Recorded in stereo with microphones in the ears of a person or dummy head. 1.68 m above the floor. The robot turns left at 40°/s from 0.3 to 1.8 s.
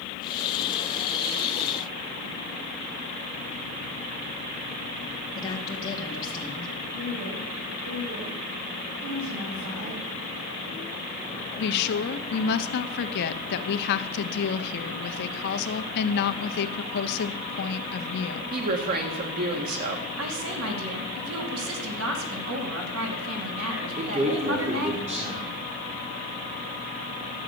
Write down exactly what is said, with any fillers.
The doctor did understand. Be sure we must not forget that we have to deal here with a causal and not with a purposive point of view. He refrained from doing so. I say, my dear, if you'll persist in gossiping over our private family matters, we have any other matters.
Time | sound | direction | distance
5.3 | a woman speaking | 25° left (ahead or behind) | 2.5 m
6.9 | a woman speaking | 85° right | 5.5 m
11.6 | a woman speaking | 60° left (ahead or behind) | 0.9 m
18.5 | a woman speaking | 50° right (ahead or behind) | 1.7 m
20.2 | a woman speaking | 80° right | 3 m
24.0 | a man speaking | 35° right (ahead or behind) | 1.6 m